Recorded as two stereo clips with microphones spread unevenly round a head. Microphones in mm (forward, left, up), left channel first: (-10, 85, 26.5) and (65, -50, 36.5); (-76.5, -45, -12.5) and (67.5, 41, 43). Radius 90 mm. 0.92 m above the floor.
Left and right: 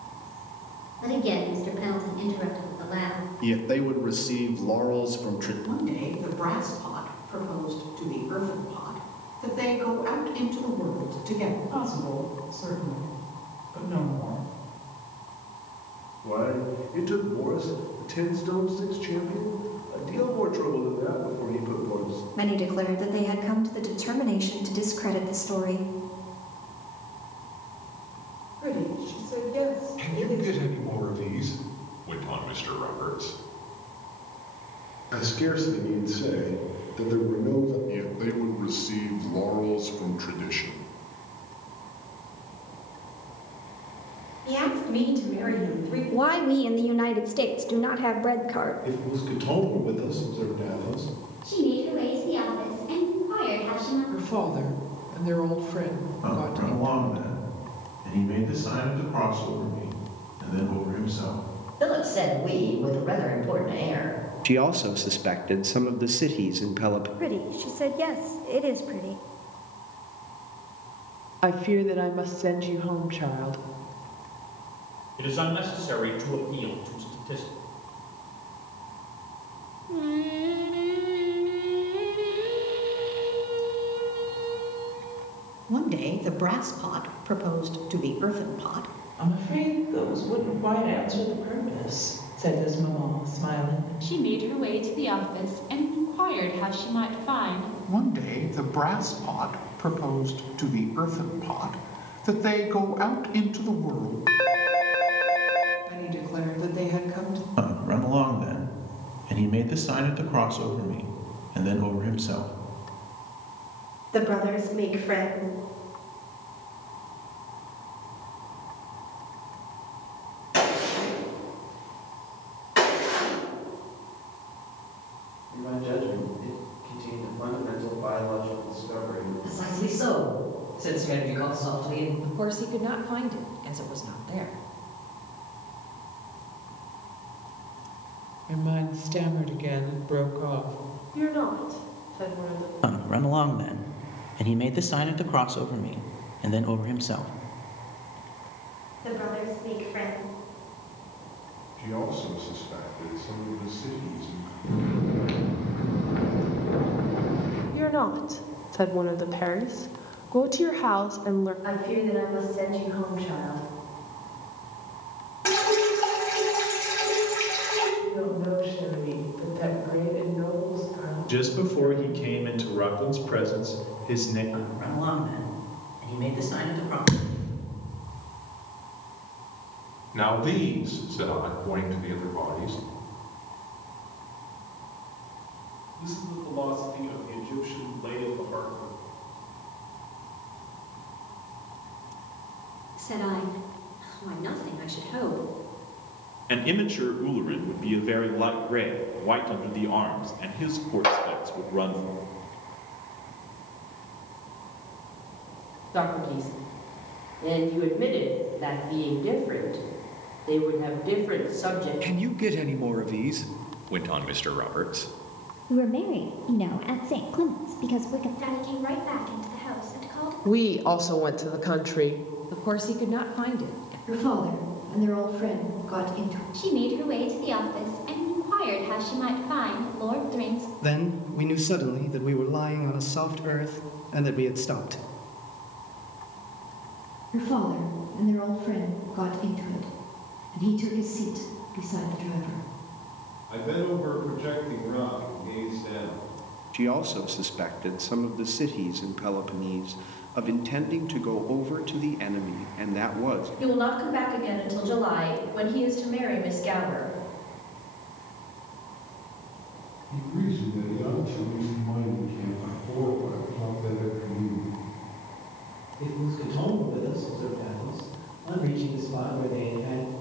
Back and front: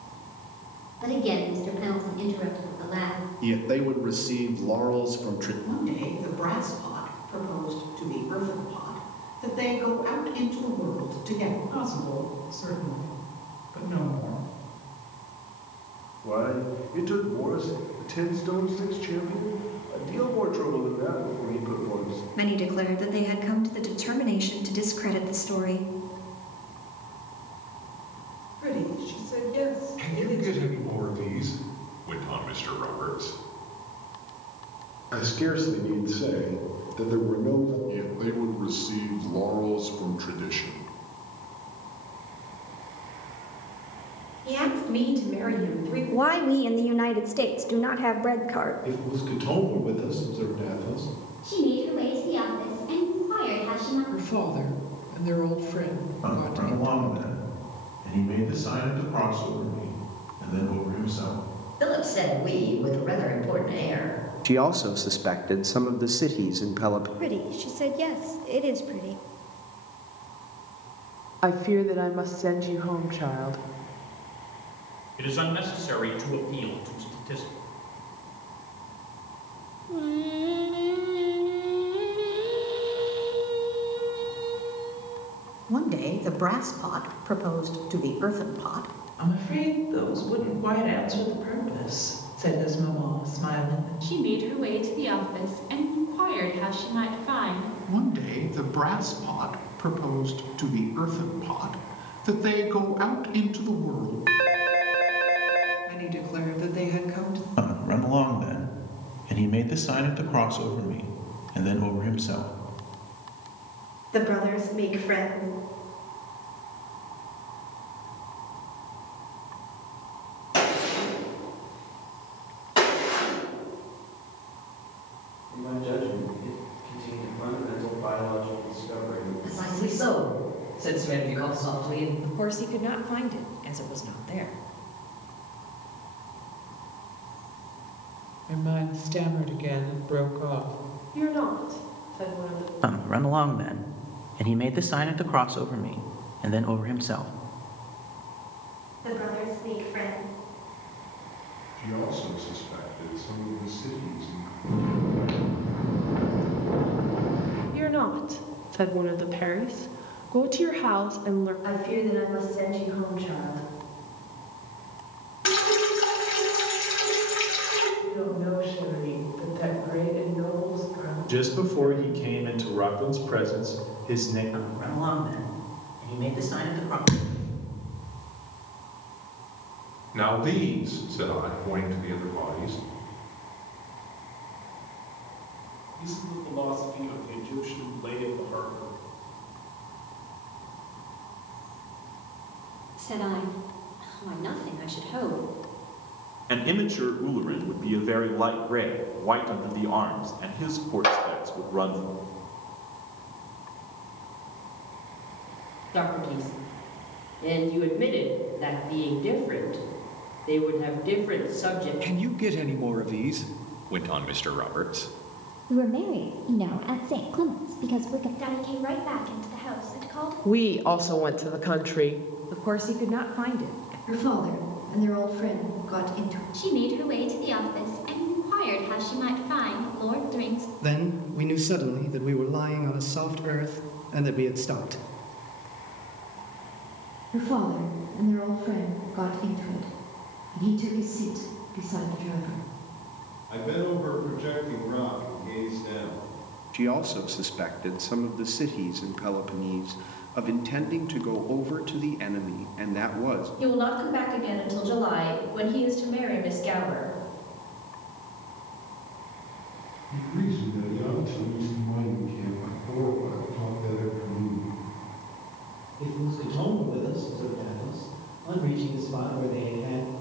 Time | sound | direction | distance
1.0 | a woman speaking | 130° left | 2.5 m
3.4 | a man speaking | 80° left | 1.3 m
5.6 | a woman speaking | 160° left | 4.5 m
11.7 | a woman speaking | straight behind | 4 m
16.2 | a man speaking | 135° left | 2 m
22.4 | a woman speaking | 170° right | 1.3 m
28.6 | a woman speaking | 175° right | 2.5 m
30.0 | a man speaking | 75° left | 2.5 m
35.1 | a man speaking | 135° left | 2 m
37.9 | a man speaking | 95° left | 1.3 m
44.5 | a woman speaking | 120° left | 4.5 m
46.1 | a woman speaking | 165° left | 0.8 m
48.8 | a man speaking | 130° left | 3.5 m
51.4 | a woman speaking | 160° left | 2.5 m
54.1 | a woman speaking | 155° right | 1.5 m
56.2 | a man speaking | 140° left | 4 m
61.8 | a woman speaking | 175° left | 4 m
64.5 | a man speaking | 50° right | 0.5 m
67.2 | a woman speaking | 5° left | 0.6 m
71.4 | a woman speaking | 55° right | 0.6 m
75.2 | a man speaking | 175° right | 2.5 m
79.9 | singing | 45° right | 0.7 m
85.7 | a woman speaking | 55° right | 1.0 m
89.2 | a woman speaking | 175° left | 3 m
94.0 | a woman speaking | 65° left | 1.9 m
97.9 | a woman speaking | 50° left | 1.4 m
104.3 | a phone ringing | 50° left | 0.7 m
105.9 | a woman speaking | 175° right | 1.6 m
107.6 | a man speaking | 110° right | 0.9 m
114.1 | a woman speaking | 170° left | 3 m
120.5 | a gunshot | 145° left | 4.5 m
125.5 | a man speaking | 145° left | 4 m
129.4 | a man speaking | 135° left | 5 m
132.2 | a woman speaking | 120° right | 1.0 m
138.5 | a woman speaking | 20° right | 1.1 m
141.1 | a woman speaking | 125° left | 4 m
142.8 | a man speaking | 130° left | 0.5 m
149.0 | a woman speaking | 75° left | 2.5 m
151.8 | a man speaking | straight behind | 3.5 m
154.6 | snoring | 110° left | 1.8 m
157.7 | a woman speaking | 65° left | 0.7 m
161.6 | a woman speaking | 165° left | 3.5 m
165.4 | dripping | 165° right | 1.0 m
168.0 | a woman speaking | 160° left | 5 m
171.3 | a man speaking | 105° left | 1.7 m
174.5 | a man speaking | 105° left | 3.5 m
177.1 | a thud | 150° left | 1.6 m
180.1 | a man speaking | 75° left | 3 m
186.0 | a man speaking | 160° left | 3.5 m
193.0 | a woman speaking | 95° left | 2.5 m
196.5 | a man speaking | 110° left | 1.2 m
201.0 | a clap | 165° left | 3 m
205.9 | a man speaking | 170° right | 1.6 m
212.0 | a man speaking | 25° right | 0.7 m
215.7 | a woman speaking | 105° left | 0.5 m
218.4 | a woman speaking | 130° left | 2 m
220.4 | a woman speaking | 170° left | 0.5 m
222.5 | a woman speaking | 130° left | 0.6 m
224.1 | a woman speaking | 160° right | 3 m
226.5 | a woman speaking | 160° right | 1.6 m
230.8 | a man speaking | 85° left | 0.8 m
237.3 | a woman speaking | 105° left | 1.5 m
243.5 | a man speaking | 165° left | 4 m
246.7 | a man speaking | 20° right | 0.7 m
253.6 | a woman speaking | 155° left | 3.5 m
260.1 | a man speaking | 170° left | 5 m
266.0 | a man speaking | 100° left | 3.5 m